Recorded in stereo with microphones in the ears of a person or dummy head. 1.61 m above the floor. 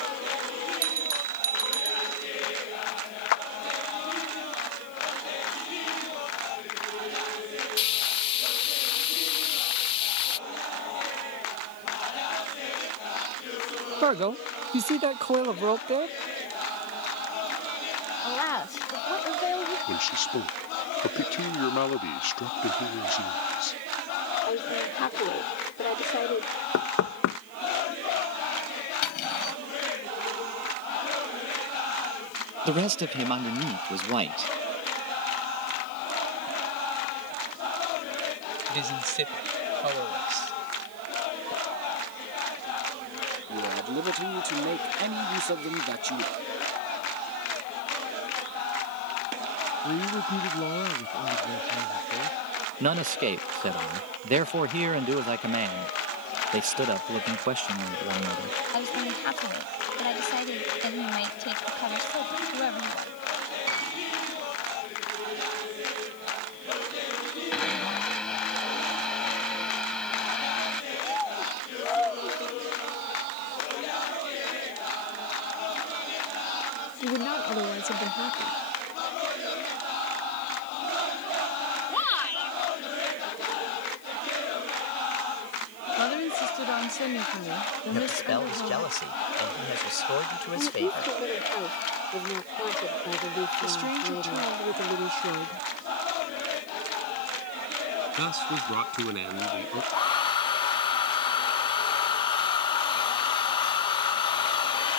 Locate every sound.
0.8 s a bell: 45° right (ahead or behind)
3.3 s a clap: 55° left (ahead or behind)
7.8 s frying: 30° left (ahead or behind)
14.0 s a man speaking: 30° right (ahead or behind)
18.2 s a woman speaking: 20° left (ahead or behind)
19.9 s a man speaking: 75° left (ahead or behind)
24.5 s a woman speaking: 55° left (ahead or behind)
26.7 s knocking: 80° left
29.0 s cutlery clinking: 55° left (ahead or behind)
32.6 s a man speaking: 35° right (ahead or behind)
38.7 s a woman speaking: 45° right (ahead or behind)
43.5 s a man speaking: 55° right (ahead or behind)
49.8 s a man speaking: 50° left (ahead or behind)
52.8 s a man speaking: 40° right (ahead or behind)
58.7 s a woman speaking: 70° left (ahead or behind)
63.7 s a piano: 85° right
67.5 s a blender: centre (ahead or behind)
70.9 s a bird: 5° left (ahead or behind)
77.0 s a woman speaking: 55° left (ahead or behind)
81.9 s a shout: 10° left (ahead or behind)
86.0 s a woman speaking: 85° left
87.9 s a man speaking: 75° left (ahead or behind)
90.5 s a woman speaking: 15° left (ahead or behind)
93.6 s a woman speaking: 70° right (ahead or behind)
98.2 s a man speaking: 65° right (ahead or behind)
99.9 s a hair dryer: 30° left (ahead or behind)